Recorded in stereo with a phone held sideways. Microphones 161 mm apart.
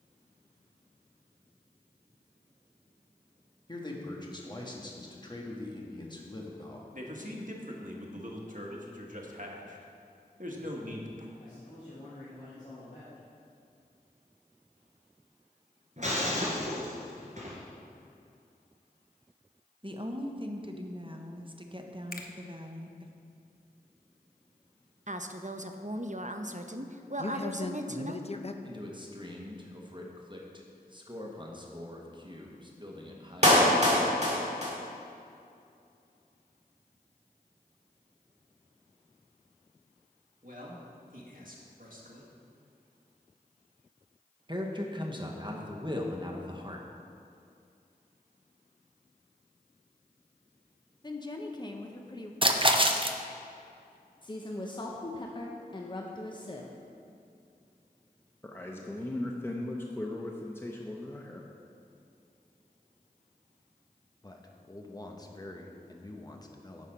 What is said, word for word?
Here they purchase licenses to trade with the Indians who live about. They proceed differently with the little turtles which are just hatched. There's no need to... I suppose you're wondering what it's all about. The only thing to do now is to get down to the valley. As to those of whom you are uncertain, well, others submit to know. Your into it streamed, over it clicked, score upon score of cubes, building it high. Well, he asked brusquely. Character comes up out of the will and out of the heart. Then Jenny came with her pretty... seasoned with salt and pepper and rubbed through a sieve. Her eyes gleam and her thin lips quiver with insatiable desire. But old wants vary and new wants develop.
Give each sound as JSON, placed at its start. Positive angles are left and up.
{"t": 3.7, "sound": "a man speaking", "side_deg": 25, "distance_m": 1.2}
{"t": 6.9, "sound": "a man speaking", "side_deg": -55, "distance_m": 1.2}
{"t": 11.4, "sound": "a man speaking", "side_deg": 45, "distance_m": 2.0}
{"t": 16.0, "sound": "breaking glass", "side_deg": -50, "distance_m": 1.8}
{"t": 19.8, "sound": "a woman speaking", "side_deg": -30, "distance_m": 0.6}
{"t": 22.1, "sound": "a finger snap", "side_deg": 65, "distance_m": 0.7}
{"t": 25.1, "sound": "a woman speaking", "side_deg": -50, "distance_m": 0.5}
{"t": 27.2, "sound": "a man speaking", "side_deg": 40, "distance_m": 0.5}
{"t": 28.6, "sound": "a man speaking", "side_deg": -30, "distance_m": 1.1}
{"t": 33.4, "sound": "a clap", "side_deg": -45, "distance_m": 1.6}
{"t": 40.4, "sound": "a man speaking", "side_deg": -60, "distance_m": 1.7}
{"t": 44.5, "sound": "a man speaking", "side_deg": -30, "distance_m": 0.9}
{"t": 51.0, "sound": "a woman speaking", "side_deg": 25, "distance_m": 0.7}
{"t": 52.4, "sound": "a splash", "side_deg": -35, "distance_m": 0.5}
{"t": 54.2, "sound": "a woman speaking", "side_deg": 30, "distance_m": 0.6}
{"t": 58.4, "sound": "a man speaking", "side_deg": 15, "distance_m": 0.6}
{"t": 64.2, "sound": "a man speaking", "side_deg": 25, "distance_m": 0.8}